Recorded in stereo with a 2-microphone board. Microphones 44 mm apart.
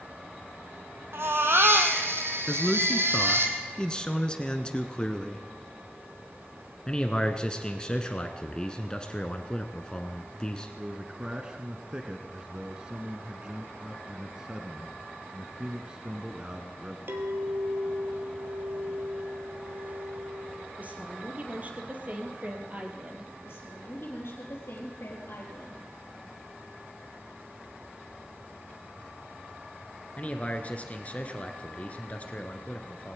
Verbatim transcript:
As Lucy thought, he'd shown his hand too clearly. Many of our existing social activities, industrial and political, fall in these. There was a crash from the thicket as though someone had jumped up in it suddenly, and Felix stumbled out reverently. This morning he lunched at the same crib I did. This morning he lunched at the same crib I did. Many of our existing social activities, industrial and political, fall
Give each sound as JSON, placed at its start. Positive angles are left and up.
{"t": 1.1, "sound": "a baby crying", "side_deg": -65, "distance_m": 1.7}
{"t": 2.5, "sound": "a man speaking", "side_deg": 20, "distance_m": 1.1}
{"t": 6.9, "sound": "a man speaking", "side_deg": 20, "distance_m": 1.1}
{"t": 10.8, "sound": "a man speaking", "side_deg": -20, "distance_m": 1.2}
{"t": 17.1, "sound": "a clink", "side_deg": -60, "distance_m": 2.0}
{"t": 20.8, "sound": "a woman speaking", "side_deg": -35, "distance_m": 3.0}
{"t": 23.4, "sound": "a woman speaking", "side_deg": 65, "distance_m": 3.5}
{"t": 30.2, "sound": "a man speaking", "side_deg": 35, "distance_m": 1.4}